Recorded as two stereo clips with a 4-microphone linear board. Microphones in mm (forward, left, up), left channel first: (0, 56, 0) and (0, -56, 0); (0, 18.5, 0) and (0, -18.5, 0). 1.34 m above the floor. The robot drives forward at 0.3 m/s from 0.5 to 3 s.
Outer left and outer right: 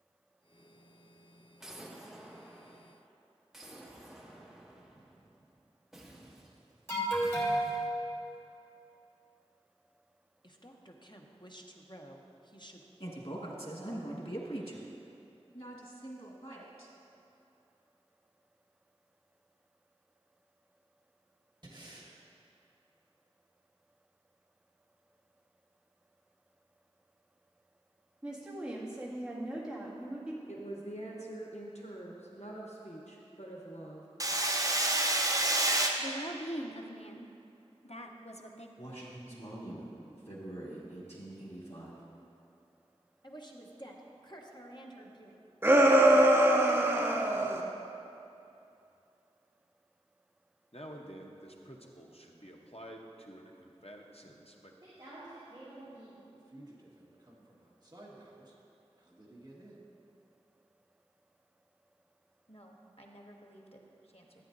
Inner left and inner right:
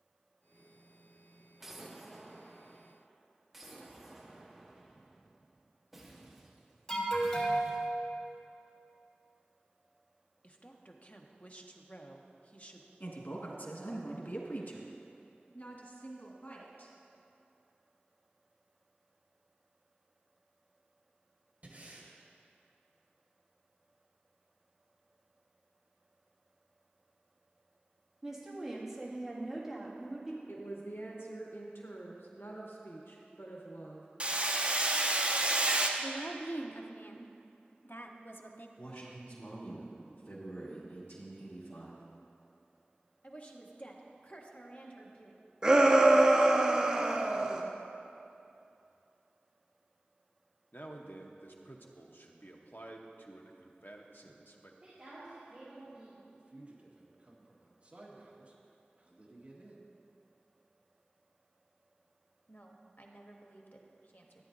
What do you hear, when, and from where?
1.6 s an explosion: 5° right (ahead or behind), 0.6 m
6.9 s an alarm: 25° left (ahead or behind), 3 m
10.4 s a woman speaking: 40° left (ahead or behind), 0.7 m
13.0 s a man speaking: 65° left (ahead or behind), 1.6 m
15.5 s a woman speaking: 65° left (ahead or behind), 1.4 m
21.6 s breathing: 45° right (ahead or behind), 1.6 m
28.2 s a woman speaking: 5° right (ahead or behind), 2 m
30.5 s a woman speaking: 85° left, 0.9 m
34.2 s hammering: 30° right (ahead or behind), 0.6 m
36.0 s a woman speaking: 70° left (ahead or behind), 0.6 m
38.8 s a man speaking: 70° left (ahead or behind), 1.8 m
43.2 s a woman speaking: 40° left (ahead or behind), 1.0 m
45.6 s a shout: 20° right (ahead or behind), 0.6 m
50.7 s a man speaking: 65° left (ahead or behind), 0.8 m
54.8 s a woman speaking: 35° right (ahead or behind), 2.5 m
56.3 s a man speaking: 40° right (ahead or behind), 1.6 m
62.5 s a woman speaking: 60° left (ahead or behind), 1.0 m